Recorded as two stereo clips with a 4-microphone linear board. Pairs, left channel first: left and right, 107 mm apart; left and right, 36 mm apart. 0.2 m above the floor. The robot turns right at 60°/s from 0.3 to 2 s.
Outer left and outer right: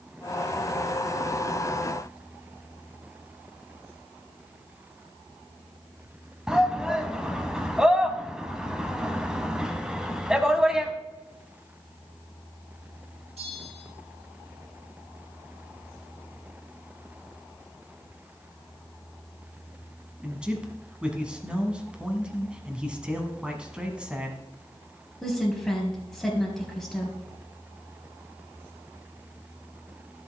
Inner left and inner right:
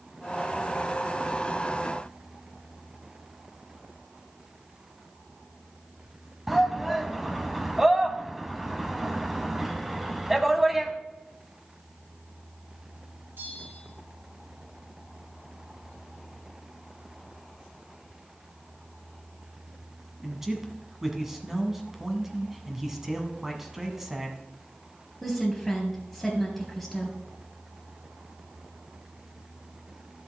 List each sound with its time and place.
6.5 s a shout: 5° right (ahead or behind), 1.1 m
13.4 s a bell: 75° right (ahead or behind), 5.5 m
20.2 s a man speaking: 10° right (ahead or behind), 1.4 m
25.2 s a woman speaking: 5° left (ahead or behind), 3.5 m